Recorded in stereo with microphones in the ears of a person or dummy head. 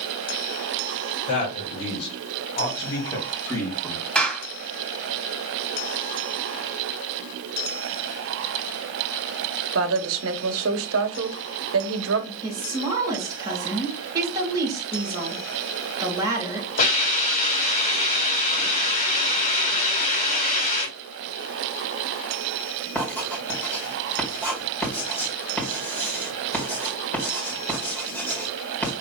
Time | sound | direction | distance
1.3 | a man speaking | 45° left (ahead or behind) | 3 m
4.2 | a clap | 5° left (ahead or behind) | 2.5 m
9.8 | a woman speaking | 70° right (ahead or behind) | 1.1 m
12.4 | a woman speaking | 25° right (ahead or behind) | 1.9 m
16.8 | a hiss | 45° left (ahead or behind) | 3 m
22.9 | writing | 10° left (ahead or behind) | 2 m